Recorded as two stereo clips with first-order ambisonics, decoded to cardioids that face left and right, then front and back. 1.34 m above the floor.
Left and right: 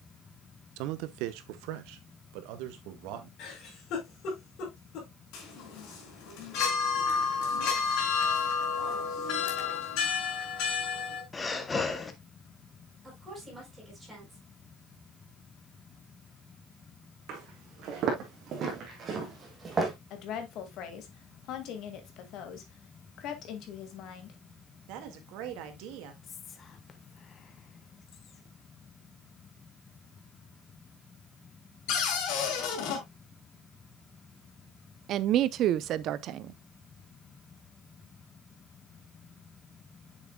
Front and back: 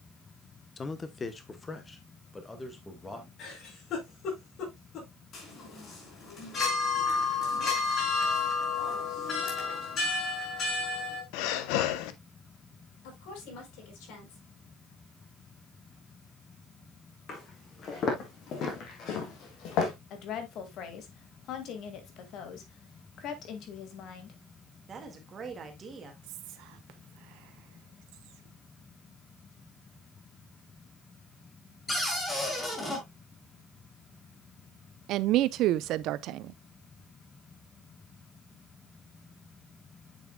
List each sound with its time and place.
0.8 s a man speaking: 70° right, 0.7 m; by 3.3 s 80° right, 2 m
3.4 s a giggle: 50° left, 5 m
5.3 s a chime: 60° left, 4.5 m
11.3 s breathing: 15° left, 0.8 m
13.0 s a woman speaking: 10° right, 5.5 m
17.3 s footsteps: 55° right, 3 m; by 19.9 s 20° right, 2 m
20.1 s a woman speaking: 45° left, 1.9 m
24.9 s a woman speaking: 115° right, 1.9 m
26.2 s whispering: 150° left, 1.2 m
31.9 s a cupboard door: 75° left, 2 m
35.1 s a woman speaking: 140° right, 0.5 m